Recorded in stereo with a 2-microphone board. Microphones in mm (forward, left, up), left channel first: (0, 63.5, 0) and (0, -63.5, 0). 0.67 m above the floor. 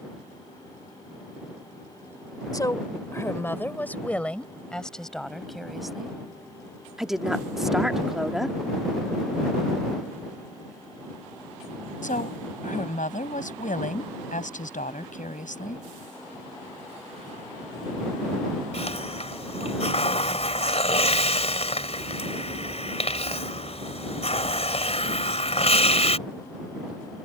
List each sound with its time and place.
2.5 s a woman speaking: 30° left (ahead or behind); by 6.2 s 5° right (ahead or behind)
7.0 s a woman speaking: 5° right (ahead or behind)
12.0 s a woman speaking: 80° left
18.7 s a hiss: 50° left (ahead or behind)